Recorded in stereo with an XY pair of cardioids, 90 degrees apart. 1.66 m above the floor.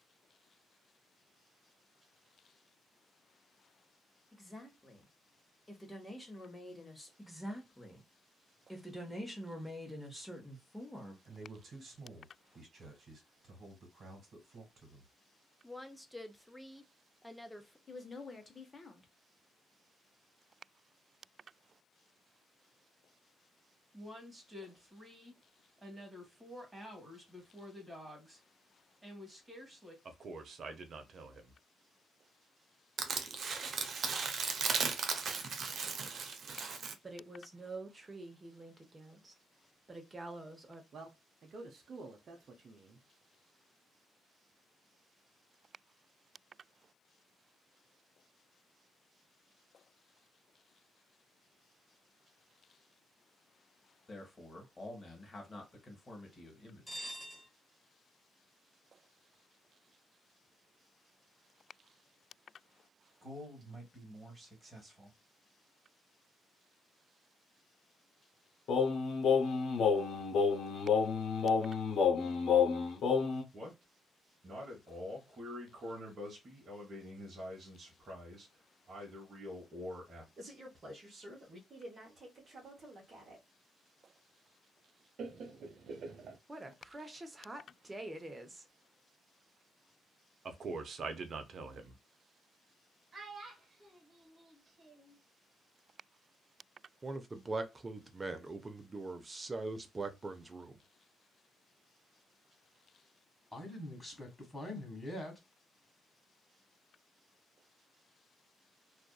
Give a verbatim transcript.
Exactly. If the donation were made in a... Exactly. If the donation were made in a certain form... And they were too small, these churches, to hold the crowds that flocked to them. One stood three, another... F he was nowhere to be found. One stood three, another four hours before the dogs, and was scarcely... Of course, I did not tell him. But it was no tree he leant against, but a gallows, or, well, I go to school, if that's what you mean. Therefore, all men have not the conformity of image. Gold might be more successful. Boom, boom, boom, boom, boom, boom, boom, boom, boom. What? Not at all? Queried Coroner Busby, elevating his eyes in surprise, either real or apt. Is it your pleasure, sir, that we... He did not take the trouble to look at it. What a precious hot day it is. Of course, I did not tell him. I actually need to. One of the black-clothed men opened the door of Silas Blackburn's room. I didn't expect to find him yet.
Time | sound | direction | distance
4.3 | a woman speaking | 10° left | 1.4 m
7.2 | a woman speaking | straight ahead | 1.2 m
11.2 | a man speaking | 55° right | 1.6 m
15.6 | a woman speaking | straight ahead | 0.6 m
17.9 | a woman speaking | 25° left | 1.0 m
23.9 | a woman speaking | 20° right | 1.6 m
30.1 | a man speaking | 60° right | 0.7 m
33.0 | crushing | 60° right | 0.5 m
37.0 | a woman speaking | 30° right | 0.9 m
40.9 | a man speaking | 55° right | 0.6 m
54.1 | a man speaking | 25° left | 1.4 m
56.9 | a bell | 20° right | 0.9 m
63.2 | a man speaking | 25° right | 1.5 m
68.7 | singing | 60° left | 1.0 m
73.5 | a man speaking | 50° right | 1.0 m
80.4 | a man speaking | 50° right | 0.9 m
81.7 | a woman speaking | 50° right | 1.1 m
85.2 | laughter | 70° right | 0.5 m
86.5 | a woman speaking | 25° right | 0.8 m
90.5 | a man speaking | 60° right | 0.7 m
93.1 | a child speaking | 45° right | 1.6 m
97.0 | a man speaking | 30° right | 0.6 m
103.5 | a man speaking | 15° left | 1.7 m